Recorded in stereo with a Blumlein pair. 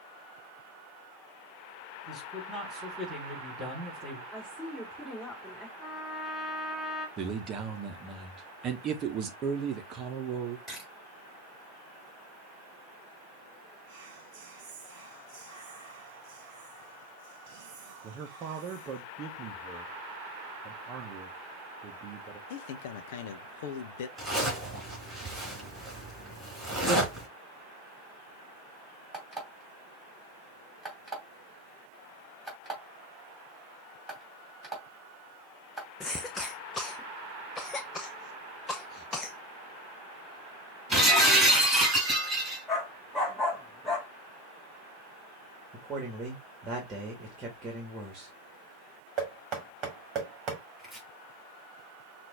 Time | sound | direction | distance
2.1 | a man speaking | 10° right | 3.5 m
4.3 | a woman speaking | 5° left | 3.5 m
5.8 | a trumpet | 10° left | 3 m
7.2 | a man speaking | 30° right | 1.0 m
10.7 | a camera shutter | straight ahead | 3.5 m
13.9 | whispering | 45° right | 0.7 m
18.0 | a man speaking | 30° right | 0.8 m
22.5 | a man speaking | 55° left | 0.5 m
24.2 | a zipper | 10° right | 3 m
29.1 | an alarm clock | straight ahead | 3 m
36.0 | a cough | 15° left | 0.6 m
40.9 | breaking glass | 15° right | 3 m
42.7 | a dog barking | 5° left | 2 m
45.7 | a man speaking | 20° right | 1.7 m
49.2 | knocking | 30° right | 1.6 m
50.8 | chopping | straight ahead | 3.5 m